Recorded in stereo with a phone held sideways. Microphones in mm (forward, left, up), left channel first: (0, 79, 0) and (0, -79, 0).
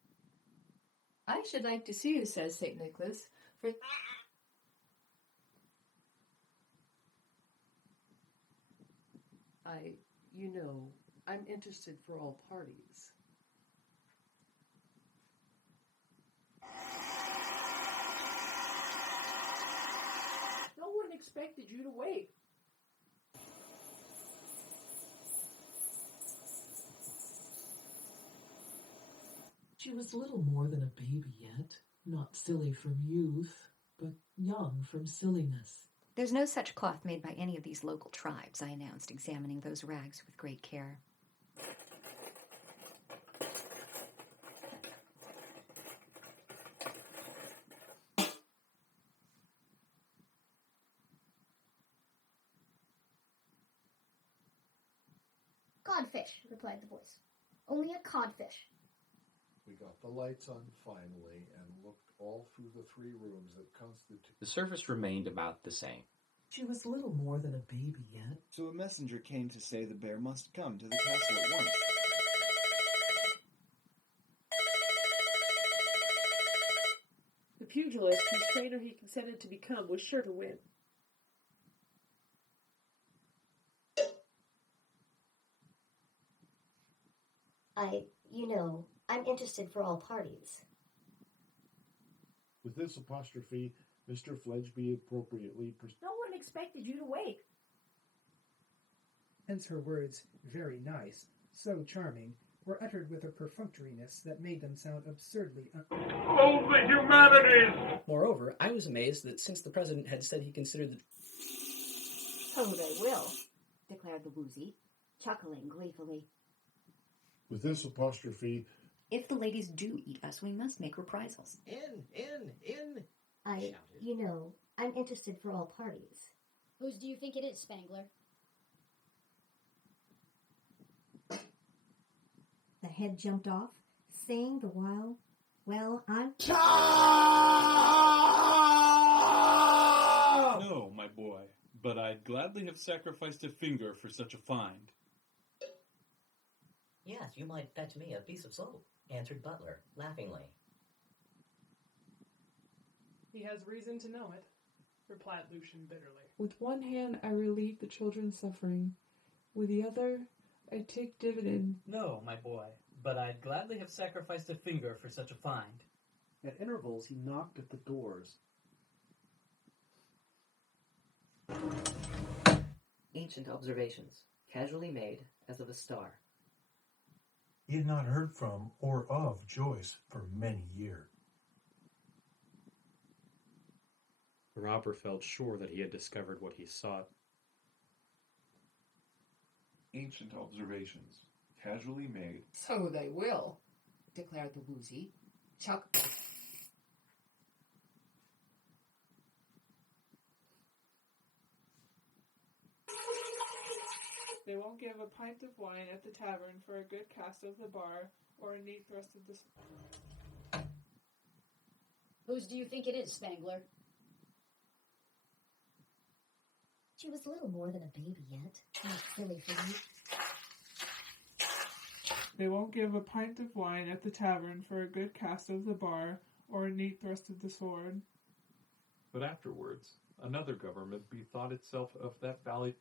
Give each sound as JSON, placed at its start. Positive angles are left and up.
{"t": 1.3, "sound": "a woman speaking", "side_deg": 80, "distance_m": 1.2}
{"t": 3.8, "sound": "a cat meowing", "side_deg": 45, "distance_m": 0.7}
{"t": 9.7, "sound": "a woman speaking", "side_deg": 75, "distance_m": 0.8}
{"t": 16.6, "sound": "a hair dryer", "side_deg": -20, "distance_m": 0.9}
{"t": 20.8, "sound": "a man speaking", "side_deg": 25, "distance_m": 1.5}
{"t": 23.3, "sound": "a bird", "side_deg": 35, "distance_m": 0.7}
{"t": 29.8, "sound": "a woman speaking", "side_deg": 30, "distance_m": 1.7}
{"t": 36.2, "sound": "a woman speaking", "side_deg": -5, "distance_m": 0.5}
{"t": 41.6, "sound": "a drawer", "side_deg": -15, "distance_m": 0.9}
{"t": 48.2, "sound": "a snare drum", "side_deg": 40, "distance_m": 0.8}
{"t": 55.9, "sound": "a woman speaking", "side_deg": -25, "distance_m": 1.0}
{"t": 59.7, "sound": "a man speaking", "side_deg": -35, "distance_m": 1.6}
{"t": 64.4, "sound": "a man speaking", "side_deg": -30, "distance_m": 0.7}
{"t": 66.5, "sound": "a woman speaking", "side_deg": 15, "distance_m": 1.5}
{"t": 68.5, "sound": "a man speaking", "side_deg": -45, "distance_m": 0.5}
{"t": 70.9, "sound": "a ringtone", "side_deg": 15, "distance_m": 0.9}
{"t": 77.6, "sound": "a woman speaking", "side_deg": -55, "distance_m": 0.7}
{"t": 84.0, "sound": "a cowbell", "side_deg": 0, "distance_m": 1.8}
{"t": 87.8, "sound": "a woman speaking", "side_deg": 30, "distance_m": 1.6}
{"t": 92.6, "sound": "a man speaking", "side_deg": 5, "distance_m": 0.8}
{"t": 96.0, "sound": "a man speaking", "side_deg": -10, "distance_m": 0.8}
{"t": 99.5, "sound": "a man speaking", "side_deg": 65, "distance_m": 0.7}
{"t": 105.9, "sound": "a shout", "side_deg": 35, "distance_m": 1.7}
{"t": 108.1, "sound": "a man speaking", "side_deg": 65, "distance_m": 0.7}
{"t": 111.1, "sound": "a running tap", "side_deg": -45, "distance_m": 0.9}
{"t": 112.4, "sound": "a woman speaking", "side_deg": -30, "distance_m": 0.6}
{"t": 117.5, "sound": "a man speaking", "side_deg": 80, "distance_m": 1.1}
{"t": 119.1, "sound": "a woman speaking", "side_deg": 50, "distance_m": 0.8}
{"t": 121.7, "sound": "a man speaking", "side_deg": 0, "distance_m": 1.2}
{"t": 123.5, "sound": "a woman speaking", "side_deg": -45, "distance_m": 0.9}
{"t": 126.8, "sound": "a woman speaking", "side_deg": 30, "distance_m": 0.7}
{"t": 131.3, "sound": "a snare drum", "side_deg": 25, "distance_m": 0.9}
{"t": 132.8, "sound": "a woman speaking", "side_deg": 85, "distance_m": 1.3}
{"t": 136.4, "sound": "a scream", "side_deg": 30, "distance_m": 1.2}
{"t": 140.5, "sound": "a man speaking", "side_deg": -50, "distance_m": 0.6}
{"t": 145.6, "sound": "a cowbell", "side_deg": 30, "distance_m": 0.9}
{"t": 147.1, "sound": "a man speaking", "side_deg": -35, "distance_m": 1.5}
{"t": 153.3, "sound": "a woman speaking", "side_deg": -60, "distance_m": 1.0}
{"t": 156.4, "sound": "a woman speaking", "side_deg": 60, "distance_m": 0.6}
{"t": 161.9, "sound": "a man speaking", "side_deg": -20, "distance_m": 1.5}
{"t": 166.4, "sound": "a man speaking", "side_deg": 45, "distance_m": 1.0}
{"t": 171.5, "sound": "a sliding door", "side_deg": 0, "distance_m": 0.6}
{"t": 173.1, "sound": "a man speaking", "side_deg": -70, "distance_m": 0.8}
{"t": 177.7, "sound": "a man speaking", "side_deg": 20, "distance_m": 1.6}
{"t": 184.6, "sound": "a man speaking", "side_deg": 80, "distance_m": 0.5}
{"t": 189.9, "sound": "a man speaking", "side_deg": -60, "distance_m": 1.2}
{"t": 192.5, "sound": "a woman speaking", "side_deg": 80, "distance_m": 1.1}
{"t": 195.9, "sound": "dishes clattering", "side_deg": -55, "distance_m": 0.5}
{"t": 202.9, "sound": "dripping", "side_deg": 15, "distance_m": 1.5}
{"t": 204.5, "sound": "a woman speaking", "side_deg": 50, "distance_m": 0.9}
{"t": 209.6, "sound": "a sliding door", "side_deg": 25, "distance_m": 2.0}
{"t": 212.3, "sound": "a woman speaking", "side_deg": -30, "distance_m": 1.5}
{"t": 217.0, "sound": "a woman speaking", "side_deg": 25, "distance_m": 1.8}
{"t": 218.7, "sound": "footsteps", "side_deg": 35, "distance_m": 1.7}
{"t": 222.4, "sound": "a woman speaking", "side_deg": 60, "distance_m": 0.7}
{"t": 229.1, "sound": "a man speaking", "side_deg": -5, "distance_m": 1.0}